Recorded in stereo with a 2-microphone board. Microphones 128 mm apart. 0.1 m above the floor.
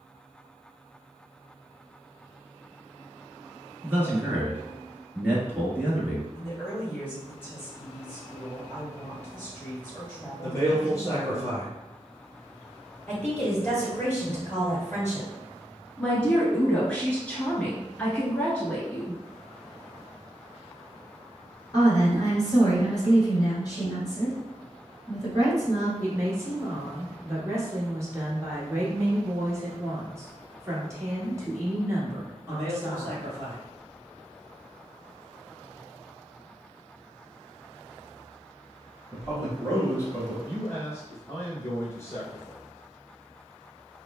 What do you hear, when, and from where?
3.8 s a man speaking: 15° right (ahead or behind), 1.1 m
6.3 s a woman speaking: 15° left (ahead or behind), 1.8 m
10.4 s a man speaking: 25° left (ahead or behind), 1.8 m
13.1 s a woman speaking: 15° left (ahead or behind), 1.6 m
16.0 s a woman speaking: 10° left (ahead or behind), 1.1 m
21.7 s a woman speaking: 30° left (ahead or behind), 1.4 m
26.0 s a woman speaking: 25° right (ahead or behind), 1.2 m
32.5 s a man speaking: 20° left (ahead or behind), 1.9 m
39.1 s a man speaking: 25° left (ahead or behind), 1.1 m
40.5 s a man speaking: 20° left (ahead or behind), 1.1 m